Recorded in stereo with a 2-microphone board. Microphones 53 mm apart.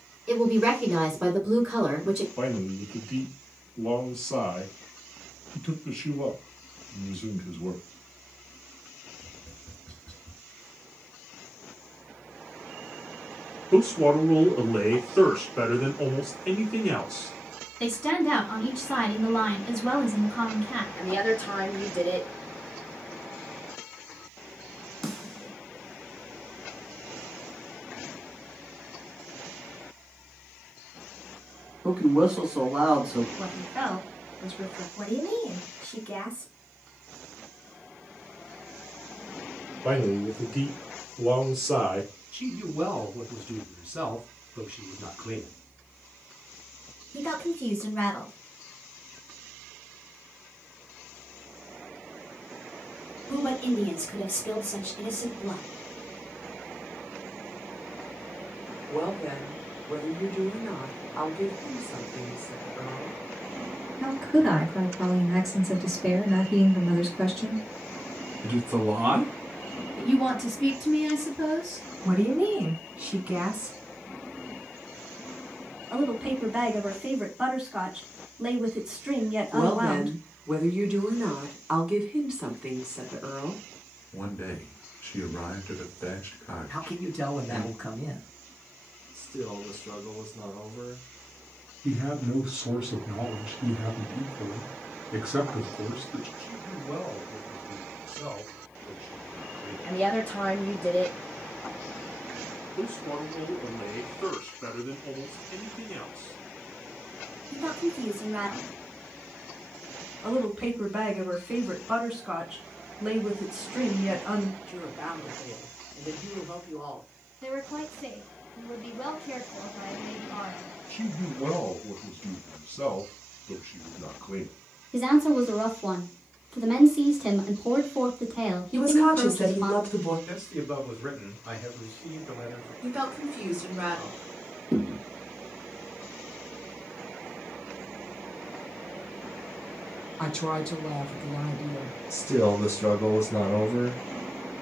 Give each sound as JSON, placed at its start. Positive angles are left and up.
{"t": 0.3, "sound": "a woman speaking", "side_deg": -10, "distance_m": 1.6}
{"t": 2.4, "sound": "a man speaking", "side_deg": 10, "distance_m": 1.0}
{"t": 9.2, "sound": "tapping", "side_deg": 15, "distance_m": 1.4}
{"t": 13.7, "sound": "a man speaking", "side_deg": 10, "distance_m": 1.7}
{"t": 17.8, "sound": "a woman speaking", "side_deg": 10, "distance_m": 1.6}
{"t": 21.0, "sound": "a woman speaking", "side_deg": 20, "distance_m": 2.0}
{"t": 25.0, "sound": "a snare drum", "side_deg": 5, "distance_m": 0.6}
{"t": 31.8, "sound": "a man speaking", "side_deg": -20, "distance_m": 1.0}
{"t": 33.4, "sound": "a woman speaking", "side_deg": -15, "distance_m": 1.4}
{"t": 35.0, "sound": "a woman speaking", "side_deg": 25, "distance_m": 1.4}
{"t": 39.8, "sound": "a man speaking", "side_deg": -10, "distance_m": 1.7}
{"t": 42.3, "sound": "a man speaking", "side_deg": -30, "distance_m": 1.4}
{"t": 47.1, "sound": "a woman speaking", "side_deg": 35, "distance_m": 1.9}
{"t": 53.3, "sound": "a woman speaking", "side_deg": 35, "distance_m": 1.5}
{"t": 58.9, "sound": "a woman speaking", "side_deg": 30, "distance_m": 1.7}
{"t": 64.0, "sound": "a woman speaking", "side_deg": 0, "distance_m": 2.0}
{"t": 68.4, "sound": "a man speaking", "side_deg": -20, "distance_m": 1.1}
{"t": 70.0, "sound": "a woman speaking", "side_deg": 0, "distance_m": 1.7}
{"t": 72.0, "sound": "a woman speaking", "side_deg": -25, "distance_m": 1.6}
{"t": 75.9, "sound": "a woman speaking", "side_deg": -15, "distance_m": 1.0}
{"t": 79.5, "sound": "a woman speaking", "side_deg": -15, "distance_m": 1.1}
{"t": 84.1, "sound": "a man speaking", "side_deg": 35, "distance_m": 1.5}
{"t": 86.7, "sound": "a man speaking", "side_deg": 10, "distance_m": 1.6}
{"t": 89.1, "sound": "a man speaking", "side_deg": 20, "distance_m": 1.4}
{"t": 91.8, "sound": "a man speaking", "side_deg": -15, "distance_m": 1.8}
{"t": 96.4, "sound": "a man speaking", "side_deg": -15, "distance_m": 2.0}
{"t": 99.8, "sound": "a woman speaking", "side_deg": 25, "distance_m": 1.2}
{"t": 102.8, "sound": "a man speaking", "side_deg": 25, "distance_m": 1.7}
{"t": 107.5, "sound": "a woman speaking", "side_deg": -30, "distance_m": 1.7}
{"t": 110.2, "sound": "a woman speaking", "side_deg": -15, "distance_m": 1.1}
{"t": 114.6, "sound": "a woman speaking", "side_deg": -20, "distance_m": 1.4}
{"t": 117.4, "sound": "a woman speaking", "side_deg": 15, "distance_m": 1.1}
{"t": 120.9, "sound": "a man speaking", "side_deg": 35, "distance_m": 2.0}
{"t": 124.9, "sound": "a woman speaking", "side_deg": -10, "distance_m": 1.0}
{"t": 128.7, "sound": "a woman speaking", "side_deg": 30, "distance_m": 1.7}
{"t": 130.3, "sound": "a man speaking", "side_deg": -15, "distance_m": 1.8}
{"t": 132.8, "sound": "a woman speaking", "side_deg": -20, "distance_m": 1.7}
{"t": 134.7, "sound": "a thud", "side_deg": -10, "distance_m": 1.2}
{"t": 140.2, "sound": "a woman speaking", "side_deg": 15, "distance_m": 1.0}
{"t": 142.1, "sound": "a man speaking", "side_deg": 50, "distance_m": 1.5}